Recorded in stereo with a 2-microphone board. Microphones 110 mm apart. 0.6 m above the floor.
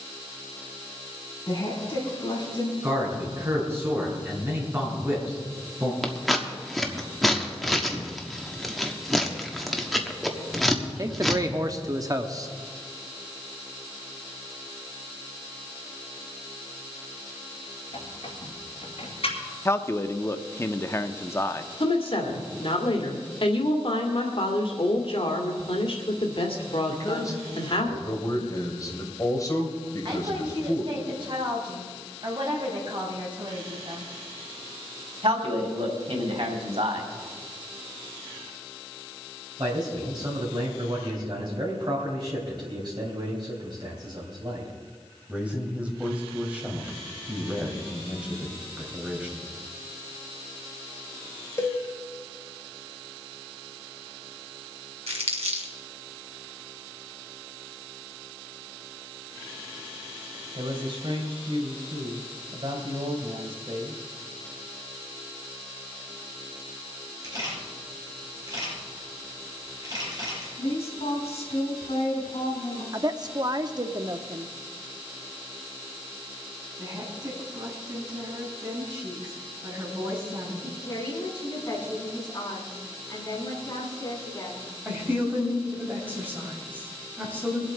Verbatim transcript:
The hectic question? Guards with curved swords and many-thonged whips. For Take the gray horse to his house. Calculating look came into Harrington's eye. Come at seven, not later, and you will find my father's old jar replenished with the best broadcuts and half. I know where it is, and also because I'm going to the state of charology, or whatever they call the artillery depot. Calculating look came into Harrington's eye. By this means, some of the blame for what he has done is very properly shifted to the extenuating circumstances of his life. Raising his voice to a shout, he read and answered it with declaration. There was a strange beauty, too, about the old man's face. These folks still preyed upon him. I bet squires did the milking. The hectic rushed into her thin cheeks, but her voice sounded. He carried her to the bedroom in his arms, and then went downstairs again. I feel the need of exercise. Absolute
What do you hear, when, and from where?
1.4 s a woman speaking: 35° left (ahead or behind), 4.5 m
2.8 s a man speaking: 25° right (ahead or behind), 6 m
6.0 s scissors: centre (ahead or behind), 1.3 m
11.0 s a man speaking: 35° right (ahead or behind), 0.8 m
17.9 s a squeak: 75° left (ahead or behind), 2 m
19.6 s a man speaking: 25° left (ahead or behind), 0.7 m
21.8 s a woman speaking: 60° left (ahead or behind), 1.9 m
26.9 s a man speaking: 35° left (ahead or behind), 2.5 m
30.1 s a woman speaking: 50° right (ahead or behind), 4 m
35.2 s a man speaking: 65° right (ahead or behind), 2.5 m
39.6 s a man speaking: 45° right (ahead or behind), 3 m
45.3 s a man speaking: 10° right (ahead or behind), 3 m
51.6 s a cowbell: 25° left (ahead or behind), 0.6 m
55.1 s crumpling: 85° right, 2 m
60.5 s a man speaking: 55° right (ahead or behind), 2.5 m
67.2 s a camera shutter: 35° right (ahead or behind), 7.5 m
70.6 s a woman speaking: 80° left, 4.5 m
72.9 s a woman speaking: 40° right (ahead or behind), 0.8 m
76.8 s a woman speaking: 40° right (ahead or behind), 5 m
80.6 s a woman speaking: 35° left (ahead or behind), 5 m
84.8 s a woman speaking: 15° right (ahead or behind), 4 m